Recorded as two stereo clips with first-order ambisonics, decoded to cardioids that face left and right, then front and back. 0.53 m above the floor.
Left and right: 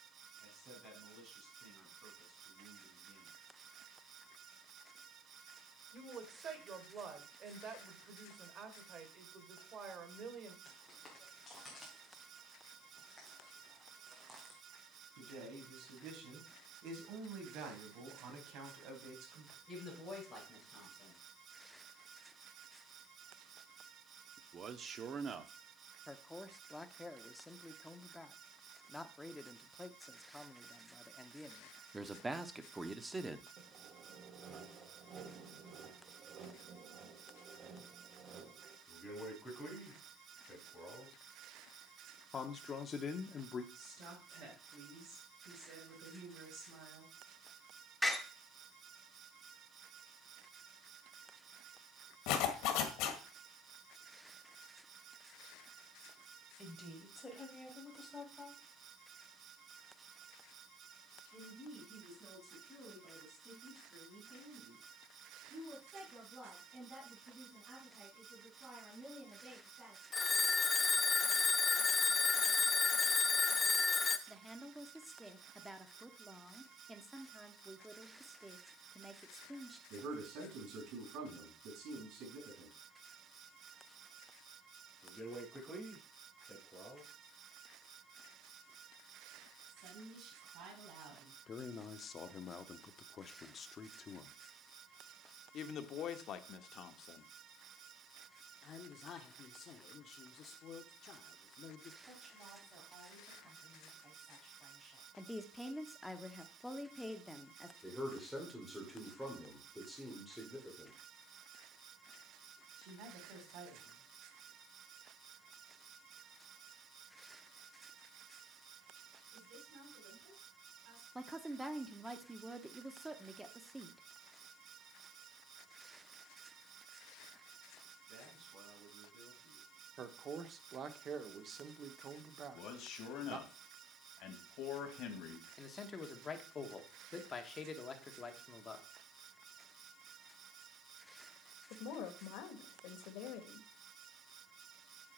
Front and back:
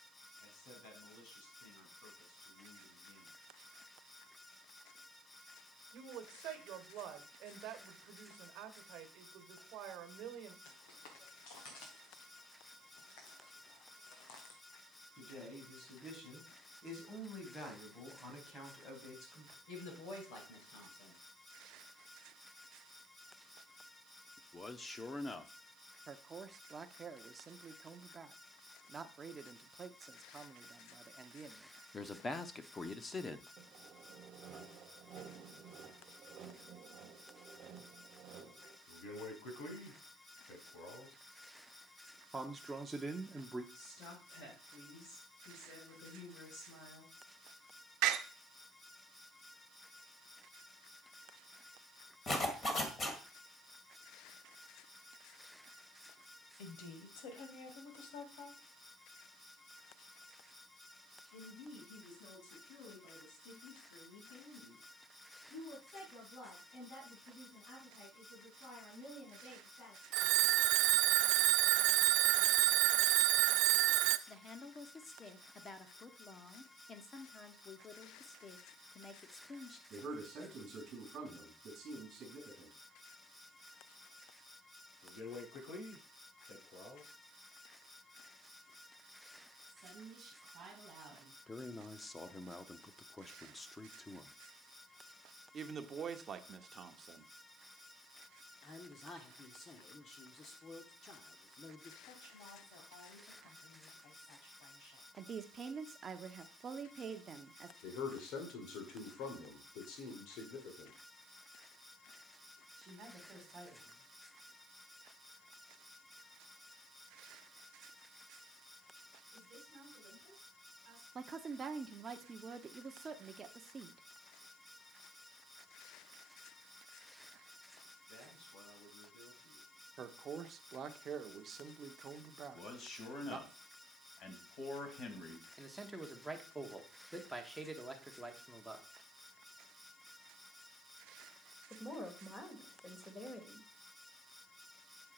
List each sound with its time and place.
0.4 s a man speaking: 35° right, 4.5 m
5.9 s a woman speaking: 145° right, 1.7 m
10.7 s footsteps: 10° left, 5 m; by 14.6 s 25° right, 3 m
15.2 s a man speaking: 70° right, 4 m
19.7 s a woman speaking: 10° left, 6.5 m
24.4 s a man speaking: 60° right, 0.7 m
26.1 s a man speaking: 160° left, 0.6 m
31.9 s a man speaking: 30° right, 0.6 m
33.6 s sawing: 130° right, 1.4 m
38.9 s a man speaking: 5° right, 5 m
42.3 s a man speaking: 105° left, 0.7 m
43.7 s a woman speaking: 50° right, 7 m
48.0 s a door slam: straight behind, 1.0 m
52.3 s a zipper: 70° left, 1.8 m
56.6 s a woman speaking: 5° left, 2.5 m
61.3 s a woman speaking: 5° left, 7 m
65.5 s a woman speaking: 30° right, 4 m
70.1 s a phone ringing: 160° left, 0.7 m
74.3 s a woman speaking: 15° right, 0.9 m
79.9 s a man speaking: 120° right, 4 m
85.0 s a man speaking: 20° right, 5 m
89.7 s a woman speaking: 125° right, 5 m
91.5 s a man speaking: 65° left, 0.7 m
95.5 s a woman speaking: 125° left, 0.8 m
98.6 s a man speaking: 50° left, 1.0 m
102.0 s a woman speaking: 25° right, 4 m
105.2 s a woman speaking: 170° left, 0.7 m
107.8 s a man speaking: straight ahead, 2 m
112.8 s a man speaking: 110° right, 4 m
119.3 s a woman speaking: 120° right, 4.5 m
121.2 s a woman speaking: 160° right, 0.7 m
128.1 s a man speaking: 40° right, 6 m
130.0 s a man speaking: 135° right, 0.9 m
132.4 s a man speaking: 50° left, 2.5 m
135.6 s a man speaking: 95° left, 1.1 m
141.7 s a woman speaking: 75° left, 1.6 m